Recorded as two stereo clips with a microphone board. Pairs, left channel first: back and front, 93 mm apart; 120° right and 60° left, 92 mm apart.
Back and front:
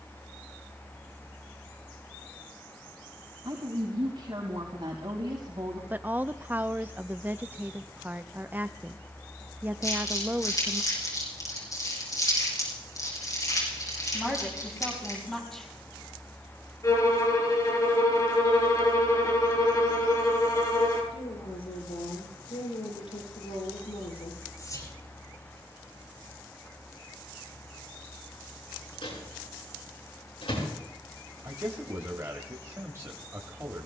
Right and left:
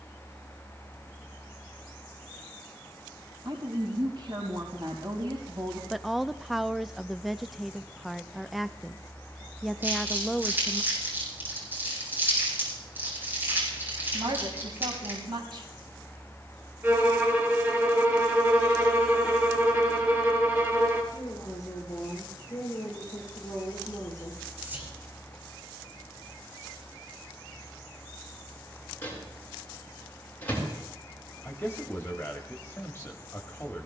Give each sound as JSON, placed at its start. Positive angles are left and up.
{"t": 3.5, "sound": "a woman speaking", "azimuth_deg": 30, "distance_m": 4.5}
{"t": 5.9, "sound": "a woman speaking", "azimuth_deg": -25, "distance_m": 0.6}
{"t": 9.8, "sound": "crumpling", "azimuth_deg": 130, "distance_m": 7.5}
{"t": 14.1, "sound": "a woman speaking", "azimuth_deg": 95, "distance_m": 4.5}
{"t": 16.8, "sound": "a violin", "azimuth_deg": 130, "distance_m": 4.5}
{"t": 21.1, "sound": "a woman speaking", "azimuth_deg": -175, "distance_m": 9.5}
{"t": 24.6, "sound": "whispering", "azimuth_deg": 130, "distance_m": 9.0}
{"t": 29.0, "sound": "a microwave", "azimuth_deg": 170, "distance_m": 6.0}
{"t": 31.4, "sound": "a man speaking", "azimuth_deg": -55, "distance_m": 1.3}